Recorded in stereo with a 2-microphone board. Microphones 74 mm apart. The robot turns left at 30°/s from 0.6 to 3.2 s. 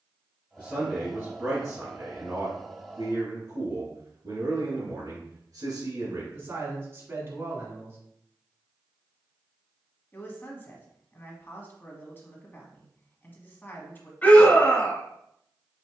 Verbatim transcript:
Sunday was a bright Sunday in autumn, clear and cool, when early in the morning Sissy and Rachel. The silence spread to all animals. It was sunset, and I paused for a little to look about me, and to decide which way.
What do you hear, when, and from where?
0.6 s a man speaking: 15° right, 2.5 m; by 6.2 s 90° right, 2.5 m
6.3 s a man speaking: 35° right (ahead or behind), 2.0 m
10.1 s a man speaking: 30° left (ahead or behind), 1.2 m
14.2 s a scream: 25° left (ahead or behind), 1.5 m